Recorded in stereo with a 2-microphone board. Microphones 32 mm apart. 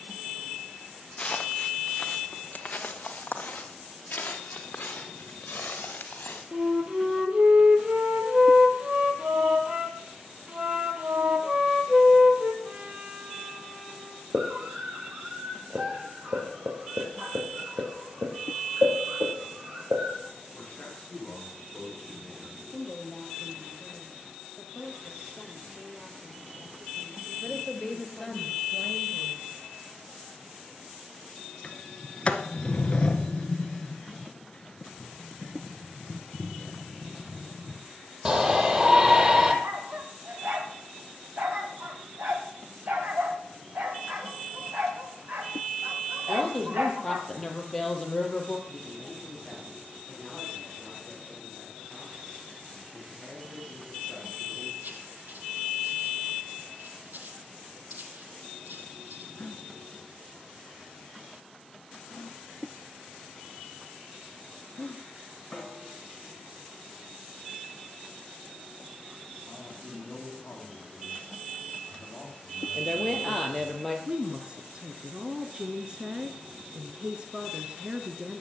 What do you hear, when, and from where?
1.2 s footsteps: 35° left (ahead or behind), 1.8 m; by 6.4 s 65° left (ahead or behind), 5 m
6.5 s a flute: 35° right (ahead or behind), 1.5 m
12.6 s a trumpet: 50° right (ahead or behind), 3 m
14.3 s a scream: 70° right (ahead or behind), 4.5 m
20.5 s a man speaking: 15° left (ahead or behind), 10 m
22.7 s a woman speaking: 15° left (ahead or behind), 3.5 m
27.4 s a woman speaking: 10° left (ahead or behind), 2 m
31.6 s a sliding door: 35° left (ahead or behind), 1.2 m
38.2 s a shout: 25° right (ahead or behind), 3 m
39.6 s a dog barking: 65° right (ahead or behind), 3 m
46.3 s a woman speaking: 10° left (ahead or behind), 3.5 m
48.7 s a man speaking: centre (ahead or behind), 8.5 m
54.8 s writing: 70° right (ahead or behind), 2.0 m
59.4 s a gasp: 50° left (ahead or behind), 1.1 m
65.5 s a snare drum: 15° left (ahead or behind), 4 m
69.5 s a man speaking: 45° left (ahead or behind), 5.5 m
72.7 s a woman speaking: centre (ahead or behind), 2.5 m
74.1 s a woman speaking: 30° right (ahead or behind), 1.6 m